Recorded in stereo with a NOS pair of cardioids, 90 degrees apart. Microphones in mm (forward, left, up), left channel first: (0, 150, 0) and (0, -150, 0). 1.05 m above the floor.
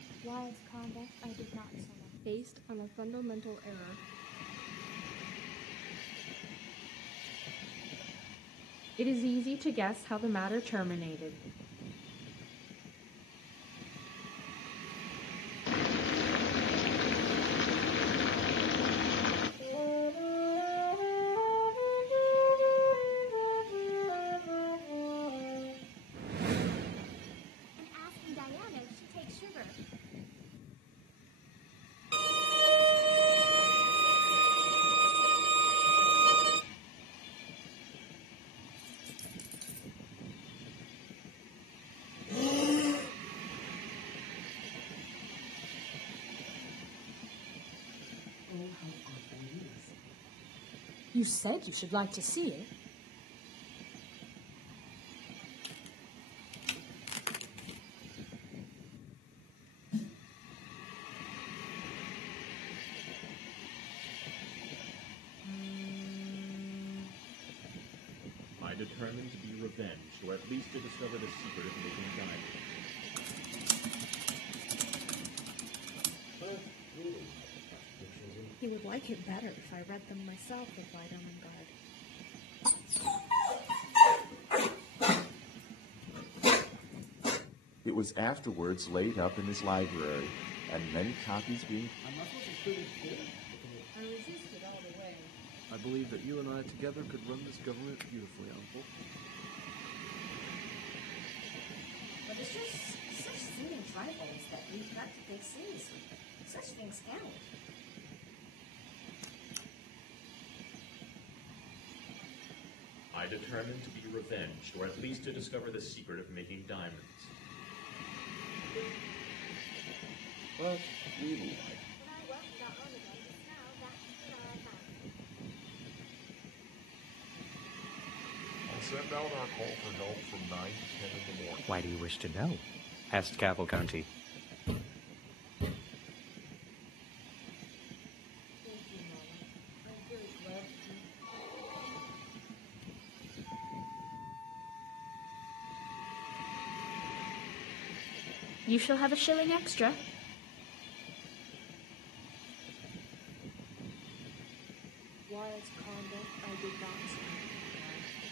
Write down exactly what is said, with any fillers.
Wild conduct I did not summon. Based on a fundamental error. It is easy to guess how the matter terminated. You said you should like to see it. I determined to be revenged, or at least to discover the secret of making diamonds. He would like it better if I read them myself, replied Ermengarde. It was afterwards laid up in his library, and many copies being... I resisted all the way. I believe that you and I together could run this government beautifully, Uncle. But it's just such silly trifles that we've got to take seriously. Such things count. I determined to be revenged, or at least to discover the secret of making diamonds. But really, I'll send out our call for help from nine to ten in the morning. Why do you wish to know? Asked Cavalcanti. You shall have a shilling extra. Wild's conduct I did not see.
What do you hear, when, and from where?
0.2 s a woman speaking: 10° left, 0.8 m; by 2.1 s straight ahead, 1.8 m
2.2 s a woman speaking: 35° right, 1.0 m
9.0 s a woman speaking: straight ahead, 1.1 m
15.7 s boiling: 40° left, 1.1 m
19.6 s a flute: 20° left, 2.0 m
26.1 s a whoosh: 35° right, 0.8 m
27.8 s a woman speaking: 60° right, 1.2 m
32.1 s a violin: 20° right, 1.2 m
38.8 s a dropped coin: straight ahead, 2.5 m
42.3 s breathing: 30° left, 4 m
48.5 s a woman speaking: 60° left, 3 m
51.1 s a woman speaking: 15° right, 1.1 m
55.6 s a crack: 20° left, 1.8 m
59.9 s a snare drum: 45° left, 4.5 m
65.4 s a phone buzzing: 40° left, 4 m
68.6 s a man speaking: 45° right, 1.1 m
73.2 s typing on a keyboard: 60° right, 1.4 m
76.4 s a man speaking: 25° left, 5 m
78.6 s a woman speaking: 30° left, 1.2 m
82.7 s a dog barking: 20° left, 3 m
87.8 s a man speaking: 15° left, 1.3 m
92.0 s a man speaking: 45° left, 3.5 m
93.9 s a woman speaking: 30° right, 1.9 m
95.7 s a man speaking: 50° right, 0.8 m
98.0 s a finger snap: 5° left, 0.8 m
102.3 s a woman speaking: 50° left, 3.5 m
109.2 s a squeak: 10° right, 0.8 m
113.1 s a man speaking: 35° left, 3.5 m
118.8 s a cowbell: 25° left, 1.2 m
120.6 s a man speaking: 25° right, 2.0 m
122.0 s a woman speaking: 35° left, 4.5 m
128.7 s a man speaking: 5° right, 2.5 m
131.7 s a man speaking: straight ahead, 0.6 m
133.7 s a thud: 20° right, 2 m
138.6 s a woman speaking: 50° left, 4 m
141.2 s a squeak: 20° left, 0.6 m
143.4 s a flute: 5° left, 1.6 m
148.7 s a woman speaking: 50° left, 0.8 m
155.3 s a woman speaking: 10° right, 2.5 m